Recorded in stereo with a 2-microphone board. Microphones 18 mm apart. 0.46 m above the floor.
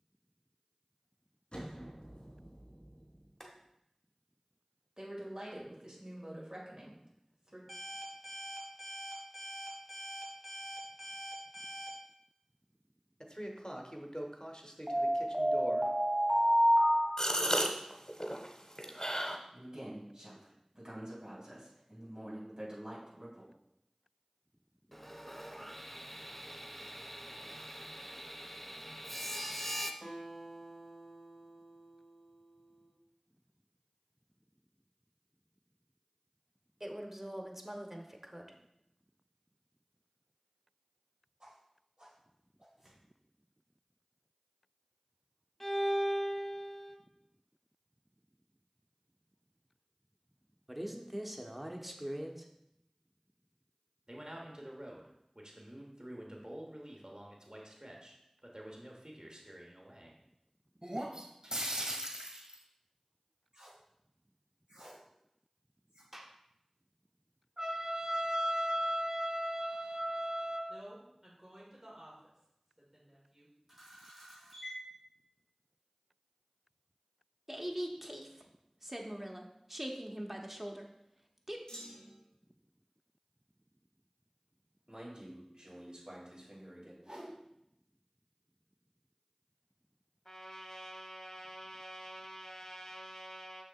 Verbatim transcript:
They were delighted with this new mode of reckoning. Through At three o'clock, he would go cautiously to the kitchen door. And again, shout. The guns arouse us in the morning with their delightful ripple. It would absorb and smother them if it could. But isn't this an odd experience? They went out into the road, which the moon threw into bold relief along its white stretch, but there was no figure scurrying away. Whoops! Davy Keith, said Marilla, shaking him by the shoulder. Dip. Mind you, Sean just wagged his finger again.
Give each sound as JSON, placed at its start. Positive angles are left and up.
{"t": 1.5, "sound": "an explosion", "side_deg": 75, "distance_m": 3.0}
{"t": 3.4, "sound": "boiling", "side_deg": 15, "distance_m": 1.2}
{"t": 5.0, "sound": "a woman speaking", "side_deg": -45, "distance_m": 2.0}
{"t": 7.7, "sound": "an alarm clock", "side_deg": -5, "distance_m": 1.5}
{"t": 13.2, "sound": "a man speaking", "side_deg": 45, "distance_m": 1.0}
{"t": 14.9, "sound": "an alarm", "side_deg": -65, "distance_m": 2.5}
{"t": 17.2, "sound": "a gasp", "side_deg": 35, "distance_m": 0.8}
{"t": 19.5, "sound": "a man speaking", "side_deg": -35, "distance_m": 3.0}
{"t": 24.9, "sound": "sawing", "side_deg": 5, "distance_m": 0.6}
{"t": 30.0, "sound": "a guitar", "side_deg": 60, "distance_m": 2.5}
{"t": 36.8, "sound": "a woman speaking", "side_deg": -25, "distance_m": 0.9}
{"t": 41.4, "sound": "a whoosh", "side_deg": -55, "distance_m": 4.0}
{"t": 42.8, "sound": "tearing paper", "side_deg": -10, "distance_m": 3.0}
{"t": 45.6, "sound": "a violin", "side_deg": 20, "distance_m": 0.6}
{"t": 50.7, "sound": "a man speaking", "side_deg": -10, "distance_m": 0.7}
{"t": 54.1, "sound": "a man speaking", "side_deg": -50, "distance_m": 1.1}
{"t": 60.8, "sound": "breaking glass", "side_deg": -55, "distance_m": 1.4}
{"t": 63.5, "sound": "tape being pulled", "side_deg": -55, "distance_m": 3.5}
{"t": 66.1, "sound": "a gunshot", "side_deg": -15, "distance_m": 0.7}
{"t": 67.6, "sound": "a trumpet", "side_deg": -60, "distance_m": 1.3}
{"t": 70.7, "sound": "a woman speaking", "side_deg": -25, "distance_m": 1.7}
{"t": 73.7, "sound": "a camera shutter", "side_deg": -5, "distance_m": 3.5}
{"t": 77.5, "sound": "a woman speaking", "side_deg": -20, "distance_m": 0.8}
{"t": 81.7, "sound": "a clunk", "side_deg": 45, "distance_m": 2.0}
{"t": 84.9, "sound": "a man speaking", "side_deg": -60, "distance_m": 3.0}
{"t": 87.0, "sound": "a whoosh", "side_deg": -50, "distance_m": 1.8}
{"t": 90.2, "sound": "a trumpet", "side_deg": 25, "distance_m": 0.8}